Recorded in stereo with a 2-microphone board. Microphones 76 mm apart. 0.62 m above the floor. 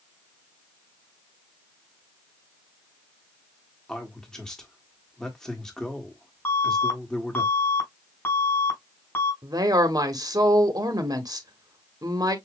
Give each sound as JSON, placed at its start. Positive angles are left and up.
{"t": 3.9, "sound": "a man speaking", "side_deg": 5, "distance_m": 1.3}
{"t": 6.5, "sound": "an alarm", "side_deg": 30, "distance_m": 3.5}
{"t": 9.4, "sound": "a woman speaking", "side_deg": -55, "distance_m": 1.4}